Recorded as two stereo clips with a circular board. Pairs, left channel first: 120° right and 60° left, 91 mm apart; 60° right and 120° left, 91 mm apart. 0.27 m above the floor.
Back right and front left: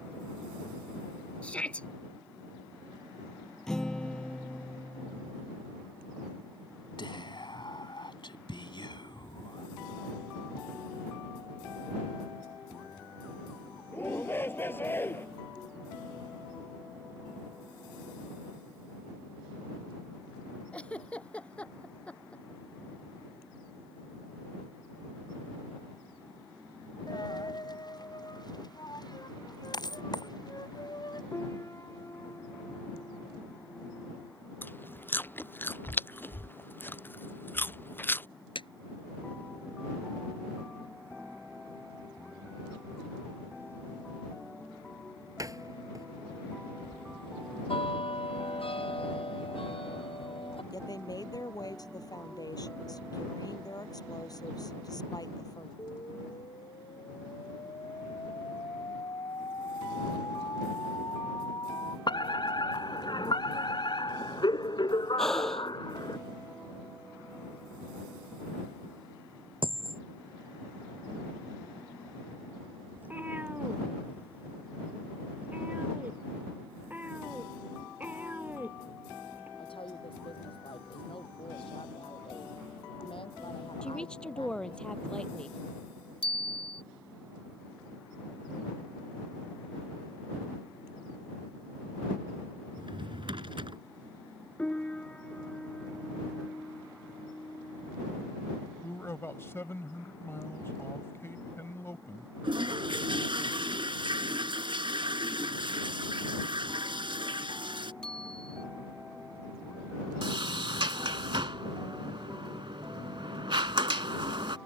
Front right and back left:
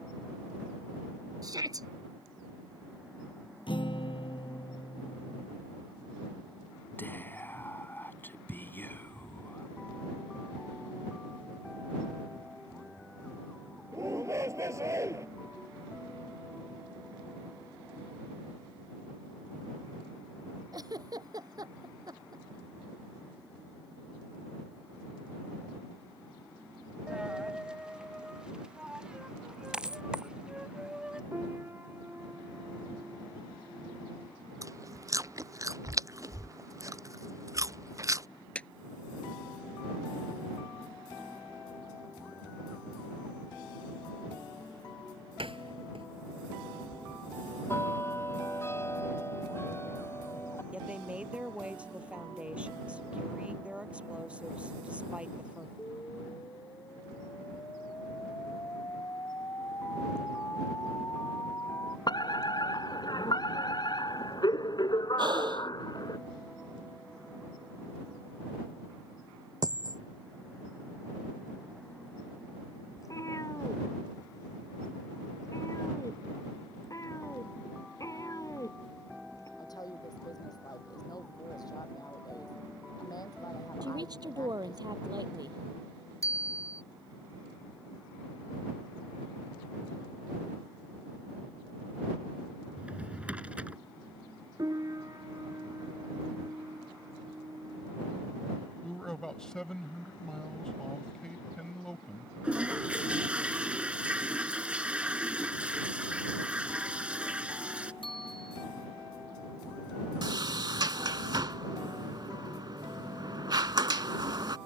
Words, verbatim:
Shit. Dare to be you. Who is this in? Yet they made their way to the foundations, carrying their explosives despite the first. She reached her door and tapped lightly. We were about seven hundred miles off Cape Henlopen.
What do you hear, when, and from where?
1.4 s a shout: 165° left
3.7 s a guitar: 35° right
7.0 s whispering: 125° right
13.9 s a shout: 175° left
20.7 s a giggle: 165° left
27.1 s a dropped coin: 160° right
31.3 s a piano: 175° right
34.6 s chewing: 175° left
38.5 s a clap: 140° right
45.4 s a door slam: 110° left
46.8 s a bell: 125° right
50.7 s a woman speaking: 165° right
55.8 s an explosion: 110° right
62.1 s a fire alarm: 95° right
65.2 s breathing: 155° left
69.6 s a dropped coin: 75° left
73.0 s a cat meowing: 10° right
79.6 s a woman speaking: 105° right
83.8 s a woman speaking: 160° left
86.2 s a bicycle bell: 120° right
92.8 s a drawer: 45° left
94.6 s a piano: 165° left
98.8 s a man speaking: 135° right
102.4 s a toilet flushing: 40° left
108.0 s a bicycle bell: 40° right
110.2 s a sliding door: 80° left